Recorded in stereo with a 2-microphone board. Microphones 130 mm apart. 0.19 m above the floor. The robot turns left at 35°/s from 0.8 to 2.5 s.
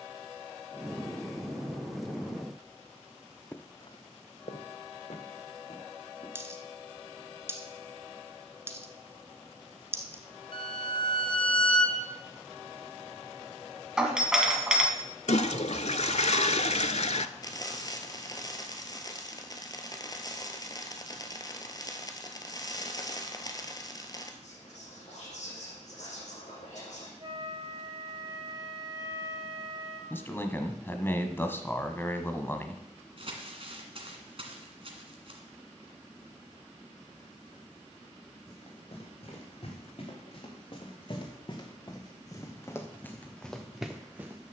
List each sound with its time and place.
3.5 s footsteps: 15° left (ahead or behind), 0.6 m; by 6.2 s 75° left (ahead or behind), 3 m
6.3 s a dropped coin: 20° right (ahead or behind), 1.0 m
10.5 s a violin: 45° left (ahead or behind), 1.1 m
14.0 s a doorbell: 5° right (ahead or behind), 1.8 m
15.3 s a toilet flushing: 65° left (ahead or behind), 0.5 m
17.4 s frying: 30° left (ahead or behind), 1.3 m
24.4 s whispering: 75° left (ahead or behind), 5 m
27.2 s a flute: 40° right (ahead or behind), 4 m
30.1 s a man speaking: 20° left (ahead or behind), 1.0 m
33.2 s crumpling: 50° right (ahead or behind), 1.8 m
38.5 s running footsteps: 60° left (ahead or behind), 4 m; by 44.4 s 20° right (ahead or behind), 1.6 m